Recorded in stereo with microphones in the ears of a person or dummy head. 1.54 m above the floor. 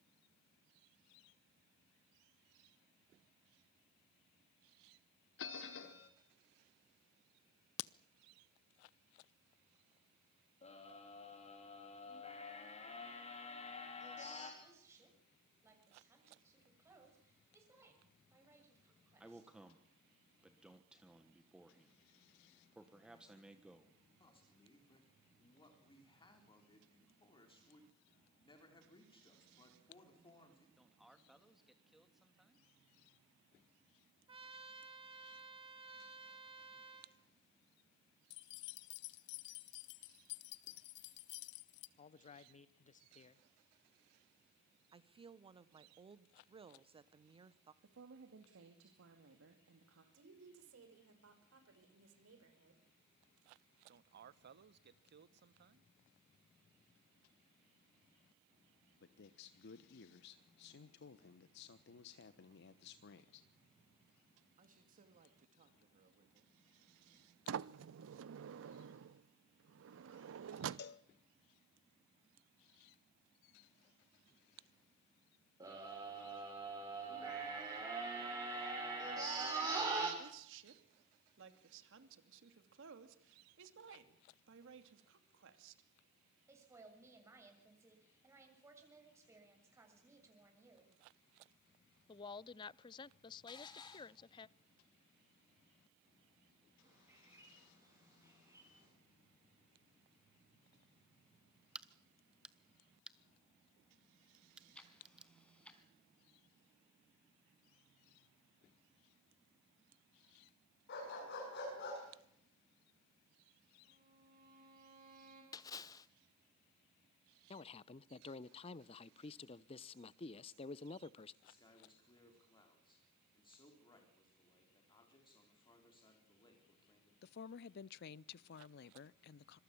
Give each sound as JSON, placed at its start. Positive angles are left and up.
{"t": 5.4, "sound": "a bell", "side_deg": 65, "distance_m": 2.0}
{"t": 7.8, "sound": "a crack", "side_deg": 70, "distance_m": 0.6}
{"t": 10.6, "sound": "a scream", "side_deg": 35, "distance_m": 3.5}
{"t": 14.6, "sound": "a woman speaking", "side_deg": -15, "distance_m": 6.5}
{"t": 19.2, "sound": "a man speaking", "side_deg": 0, "distance_m": 1.4}
{"t": 24.2, "sound": "a man speaking", "side_deg": 25, "distance_m": 3.5}
{"t": 30.8, "sound": "a man speaking", "side_deg": 0, "distance_m": 2.5}
{"t": 34.3, "sound": "a trumpet", "side_deg": -30, "distance_m": 1.9}
{"t": 38.3, "sound": "keys jangling", "side_deg": 70, "distance_m": 1.0}
{"t": 42.0, "sound": "a man speaking", "side_deg": 40, "distance_m": 0.8}
{"t": 44.9, "sound": "a woman speaking", "side_deg": -30, "distance_m": 1.1}
{"t": 47.8, "sound": "a woman speaking", "side_deg": -75, "distance_m": 2.5}
{"t": 50.1, "sound": "a woman speaking", "side_deg": -85, "distance_m": 5.5}
{"t": 53.9, "sound": "a man speaking", "side_deg": -60, "distance_m": 1.1}
{"t": 59.0, "sound": "a man speaking", "side_deg": 70, "distance_m": 1.0}
{"t": 64.6, "sound": "a man speaking", "side_deg": -45, "distance_m": 2.0}
{"t": 67.5, "sound": "a sliding door", "side_deg": -75, "distance_m": 0.7}
{"t": 70.8, "sound": "a cowbell", "side_deg": 55, "distance_m": 0.7}
{"t": 75.6, "sound": "a scream", "side_deg": -20, "distance_m": 5.0}
{"t": 80.2, "sound": "a woman speaking", "side_deg": -70, "distance_m": 3.0}
{"t": 86.5, "sound": "a woman speaking", "side_deg": -15, "distance_m": 7.0}
{"t": 92.1, "sound": "a woman speaking", "side_deg": 30, "distance_m": 0.6}
{"t": 93.5, "sound": "dishes clattering", "side_deg": 30, "distance_m": 3.5}
{"t": 96.8, "sound": "a bird", "side_deg": -20, "distance_m": 10.0}
{"t": 101.8, "sound": "a crack", "side_deg": -5, "distance_m": 1.0}
{"t": 104.8, "sound": "ticking", "side_deg": 10, "distance_m": 2.5}
{"t": 110.9, "sound": "a dog barking", "side_deg": 55, "distance_m": 7.5}
{"t": 113.8, "sound": "a violin", "side_deg": -55, "distance_m": 8.0}
{"t": 115.5, "sound": "a splash", "side_deg": 25, "distance_m": 0.6}
{"t": 117.5, "sound": "a man speaking", "side_deg": 35, "distance_m": 0.7}
{"t": 121.4, "sound": "a man speaking", "side_deg": 20, "distance_m": 4.0}
{"t": 127.2, "sound": "a woman speaking", "side_deg": 65, "distance_m": 0.6}